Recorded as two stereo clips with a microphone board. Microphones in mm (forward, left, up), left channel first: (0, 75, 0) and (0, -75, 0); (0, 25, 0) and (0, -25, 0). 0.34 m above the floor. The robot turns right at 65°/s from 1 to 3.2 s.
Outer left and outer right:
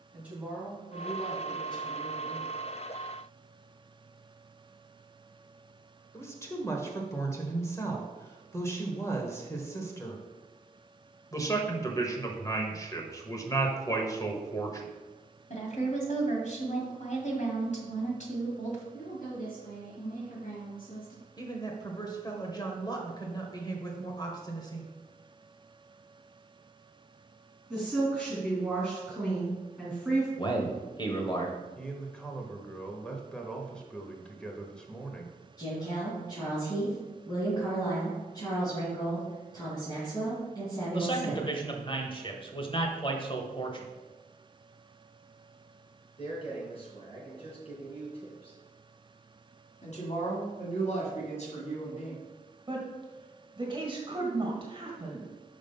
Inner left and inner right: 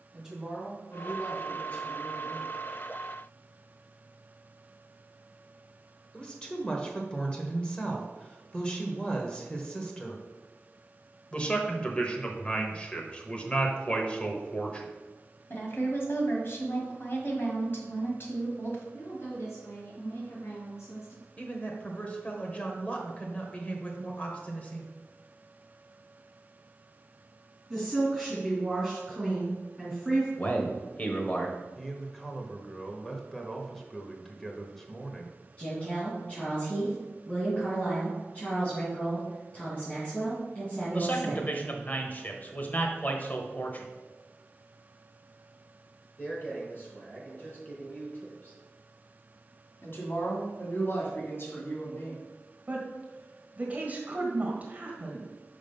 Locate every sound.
0.1 s a woman speaking: 10° right, 2.5 m; by 2.6 s 90° left, 2.5 m
6.1 s a woman speaking: 20° left (ahead or behind), 1.2 m
11.3 s a man speaking: 25° left (ahead or behind), 1.1 m
15.5 s a woman speaking: 55° left (ahead or behind), 1.7 m
18.9 s a woman speaking: 70° left (ahead or behind), 2.5 m
21.4 s a woman speaking: 30° left (ahead or behind), 1.1 m
27.7 s a woman speaking: 5° right (ahead or behind), 3 m
30.4 s a man speaking: 30° left (ahead or behind), 1.3 m
31.8 s a man speaking: 5° left (ahead or behind), 1.0 m
35.6 s a woman speaking: 30° left (ahead or behind), 2.5 m
40.9 s a man speaking: 35° left (ahead or behind), 1.1 m
46.2 s a man speaking: 40° left (ahead or behind), 3.5 m
49.8 s a woman speaking: 50° left (ahead or behind), 2 m
52.7 s a woman speaking: 30° right (ahead or behind), 1.8 m